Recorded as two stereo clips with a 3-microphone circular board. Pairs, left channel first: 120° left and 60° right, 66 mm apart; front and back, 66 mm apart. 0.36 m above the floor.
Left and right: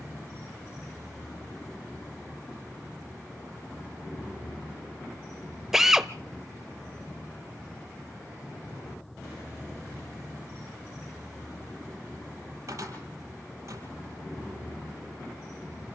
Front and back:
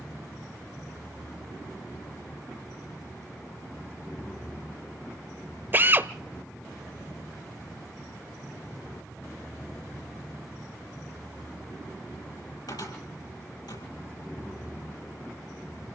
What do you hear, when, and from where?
5.7 s a drill: 140° right, 0.9 m
12.7 s a cupboard door: 15° right, 7 m